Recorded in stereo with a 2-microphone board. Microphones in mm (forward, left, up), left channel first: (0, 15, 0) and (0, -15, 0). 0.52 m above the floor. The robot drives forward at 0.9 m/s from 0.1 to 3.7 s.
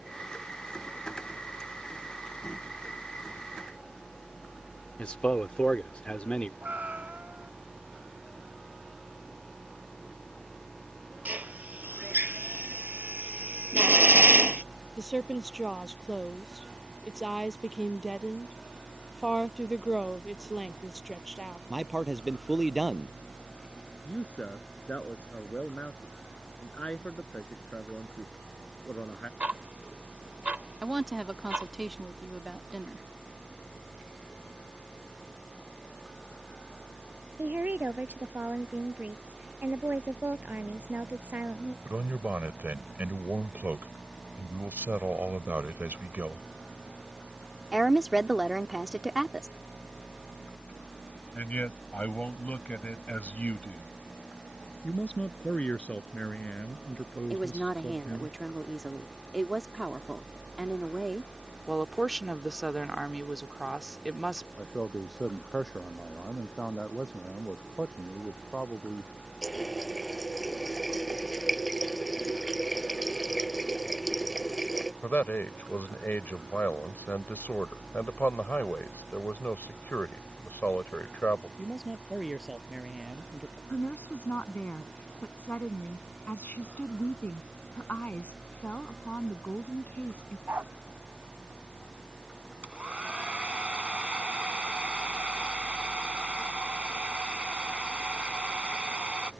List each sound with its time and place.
5.0 s a man speaking: 35° left (ahead or behind)
6.6 s a cat meowing: 60° right (ahead or behind)
11.2 s a drill: 55° right (ahead or behind)
15.0 s a woman speaking: 15° left (ahead or behind)
21.7 s a man speaking: 5° right (ahead or behind)
24.1 s a man speaking: 45° left (ahead or behind)
29.4 s ticking: 50° right (ahead or behind)
30.8 s a woman speaking: 15° right (ahead or behind)
37.4 s a woman speaking: 70° right (ahead or behind)
41.9 s a man speaking: 65° right (ahead or behind)
47.7 s a woman speaking: 20° right (ahead or behind)
51.4 s a man speaking: 50° left (ahead or behind)
54.8 s a man speaking: 45° left (ahead or behind)
57.3 s a woman speaking: 5° right (ahead or behind)
61.7 s a woman speaking: 5° right (ahead or behind)
64.6 s a man speaking: 25° left (ahead or behind)
69.4 s a running tap: 5° right (ahead or behind)
75.0 s a man speaking: 65° left (ahead or behind)
81.6 s a man speaking: 5° left (ahead or behind)
83.7 s a woman speaking: 65° left (ahead or behind)
90.5 s a dog barking: 85° right
92.6 s a hair dryer: 40° right (ahead or behind)